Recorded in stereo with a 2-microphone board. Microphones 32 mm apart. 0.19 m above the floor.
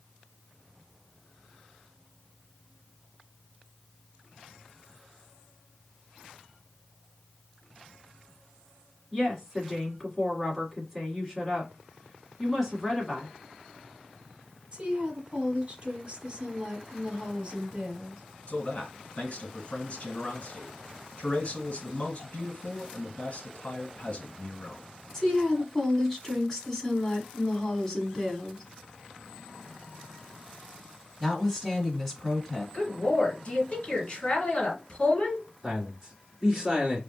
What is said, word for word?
"Yes," said Jane, before Robert could say, "You shut up. You must have read about it." "See how the foliage drinks the sunlight from the hollows and dales." So that, thanks to her friend's generosity, Teresa was the most beautiful and the best attired peasant in Rome. "See how the foliage drinks the sunlight from the hollows and dales." Notwithstanding this protest. "Good Lord, do you think you're traveling on a Pullman?" "Silence. Be silent.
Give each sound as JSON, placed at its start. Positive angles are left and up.
{"t": 9.1, "sound": "a woman speaking", "side_deg": -10, "distance_m": 1.3}
{"t": 14.7, "sound": "a woman speaking", "side_deg": -30, "distance_m": 1.5}
{"t": 18.5, "sound": "a man speaking", "side_deg": 45, "distance_m": 2.0}
{"t": 25.1, "sound": "a woman speaking", "side_deg": 10, "distance_m": 1.5}
{"t": 31.2, "sound": "a woman speaking", "side_deg": 5, "distance_m": 1.5}
{"t": 32.7, "sound": "a woman speaking", "side_deg": 30, "distance_m": 2.0}
{"t": 35.6, "sound": "a man speaking", "side_deg": -10, "distance_m": 1.6}